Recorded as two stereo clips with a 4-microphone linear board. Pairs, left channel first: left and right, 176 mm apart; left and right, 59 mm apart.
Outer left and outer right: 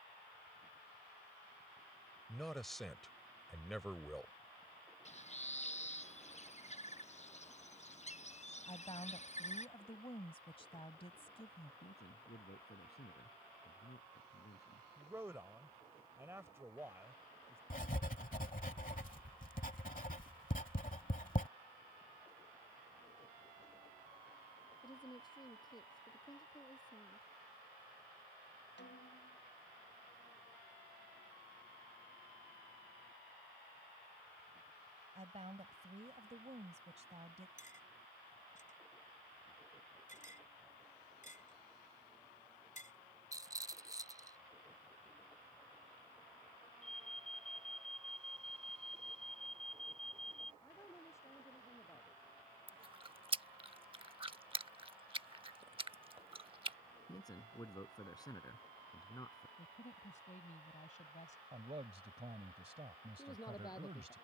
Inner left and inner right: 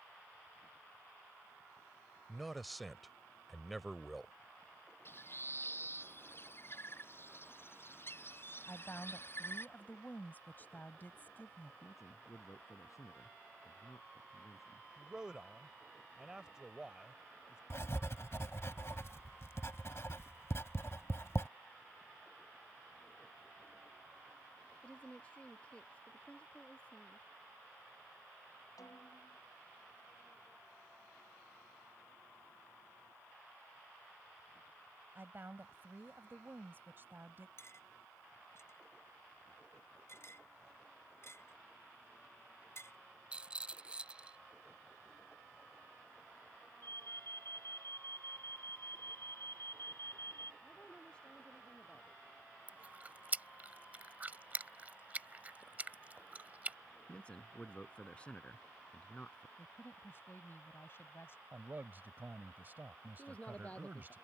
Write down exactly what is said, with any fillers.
Not a cent, and never will. I bound up three of the wounds which thou didst give me. Would wait for the shooter. He rode on, and after a while, it is an extreme case, but the principle is sound. I bound up three of the wounds which thou didst. I don't understand anything about it. Hanson would vote for their senator, and not for... They couldn't persuade me that I should rest. On Rugg's declining to stop, Mister Carter urged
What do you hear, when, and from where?
2.3 s a man speaking: centre (ahead or behind)
5.0 s a bird: 40° left (ahead or behind)
8.7 s a woman speaking: 30° left (ahead or behind)
11.8 s a man speaking: 65° left (ahead or behind)
15.0 s a man speaking: 15° right (ahead or behind)
17.7 s writing: 50° left (ahead or behind)
24.8 s a woman speaking: 25° left (ahead or behind)
28.8 s a snare drum: 90° left
35.1 s a woman speaking: 40° right (ahead or behind)
37.6 s cutlery clinking: 45° left (ahead or behind)
43.3 s a rattle: 20° right (ahead or behind)
46.8 s an alarm: 40° left (ahead or behind)
50.6 s a woman speaking: 15° left (ahead or behind)
52.7 s chewing: 30° right (ahead or behind)
57.1 s a man speaking: 20° left (ahead or behind)
59.6 s a woman speaking: 45° left (ahead or behind)
61.5 s a man speaking: 35° right (ahead or behind)
63.2 s a man speaking: 20° left (ahead or behind)